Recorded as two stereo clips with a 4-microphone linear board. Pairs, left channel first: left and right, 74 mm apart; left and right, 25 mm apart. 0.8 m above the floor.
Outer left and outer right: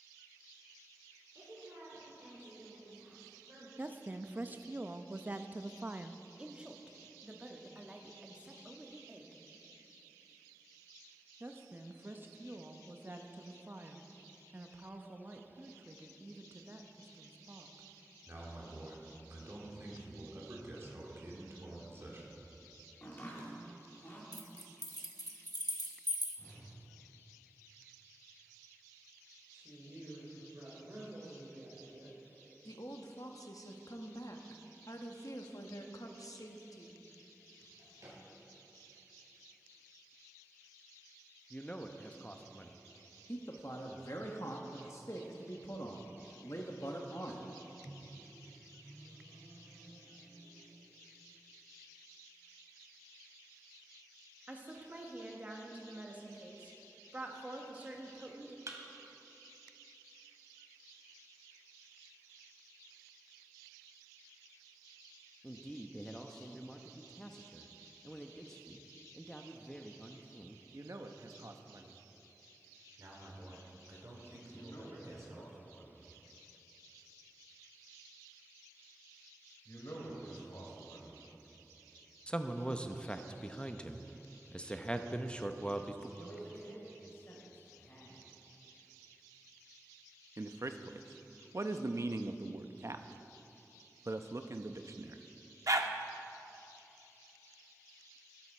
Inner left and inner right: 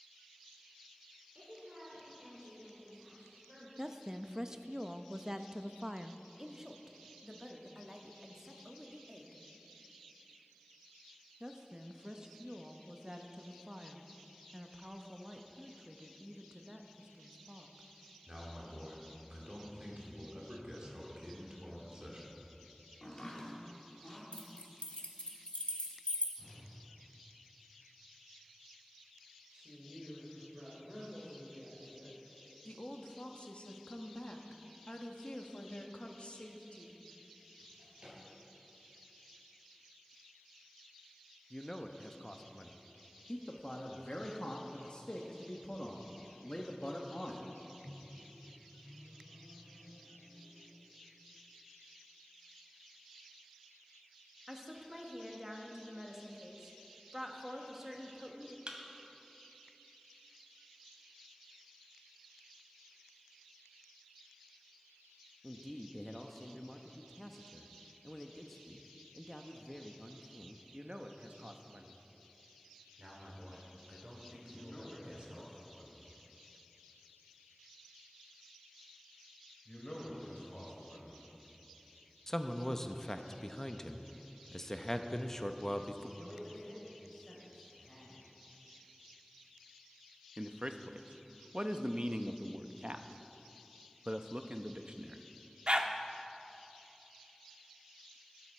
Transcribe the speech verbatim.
Just then, fresh fuel was added to the fire. In short, the bird alighted and sat over the egg. Just then, fresh fuel was added to the fire, and a powerful light penetrated even to that distant spark. Now, my boy, I don't think you will ever guess how it came into our possession. The old foxes had come back, out of fear for their cub's safety. You know it has cost money. Heat the platter very hot with the steaks to be put on. Lay the butter on it. I slipped my hand down into the medicine case, brought forth a certain potent Indeed, they had all seemed remarkably taciturn, and when they did speak, endowed with very unfeeling. You know it has cost money. Now, my boy, I don't think you know it has cost money. You know it has cost money. Someone was, in fact, behind him, as there had been a short while before. In the first place, what is the meaning of the word cat? Let us look in the dictionary.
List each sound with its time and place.
1.4 s a woman speaking: 60° right (ahead or behind), 3 m; by 3.7 s 35° right (ahead or behind), 4 m
3.8 s a woman speaking: 25° right (ahead or behind), 0.5 m
6.4 s a woman speaking: 20° right (ahead or behind), 1.1 m
11.4 s a woman speaking: 30° right (ahead or behind), 0.9 m
18.3 s a man speaking: 40° right (ahead or behind), 2.5 m
23.0 s chopping: 30° left (ahead or behind), 2.5 m
24.3 s keys jangling: 65° left (ahead or behind), 1.2 m
26.4 s a whoosh: 45° left (ahead or behind), 5 m
29.5 s a woman speaking: 40° right (ahead or behind), 4 m
32.6 s a woman speaking: 55° left (ahead or behind), 1.0 m
37.6 s a drawer: 50° right (ahead or behind), 5 m
41.5 s a man speaking: 20° left (ahead or behind), 0.6 m
43.3 s a man speaking: 45° left (ahead or behind), 0.9 m
47.8 s a microwave: 55° right (ahead or behind), 5 m
54.5 s a woman speaking: 20° right (ahead or behind), 1.3 m
58.7 s a thud: 45° right (ahead or behind), 1.5 m
65.4 s a man speaking: 10° left (ahead or behind), 0.6 m
70.7 s a man speaking: 50° right (ahead or behind), 0.8 m
73.0 s a man speaking: 50° right (ahead or behind), 2.5 m
74.5 s a man speaking: 60° left (ahead or behind), 2 m
79.7 s a man speaking: 55° left (ahead or behind), 4 m
82.3 s a man speaking: 15° left (ahead or behind), 0.6 m
86.2 s a man speaking: 35° left (ahead or behind), 3.5 m
90.4 s a man speaking: 45° right (ahead or behind), 0.6 m
95.7 s a dog barking: 50° right (ahead or behind), 0.7 m